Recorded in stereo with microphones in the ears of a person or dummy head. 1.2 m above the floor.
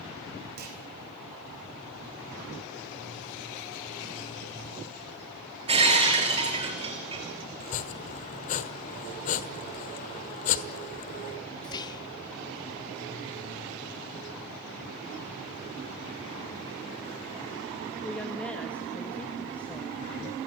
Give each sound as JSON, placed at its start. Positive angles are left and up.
{"t": 0.6, "sound": "a clunk", "side_deg": -45, "distance_m": 3.5}
{"t": 5.7, "sound": "breaking glass", "side_deg": -25, "distance_m": 3.5}
{"t": 7.6, "sound": "chopping", "side_deg": 45, "distance_m": 1.6}
{"t": 11.6, "sound": "whispering", "side_deg": 20, "distance_m": 0.6}
{"t": 18.0, "sound": "a woman speaking", "side_deg": 10, "distance_m": 1.5}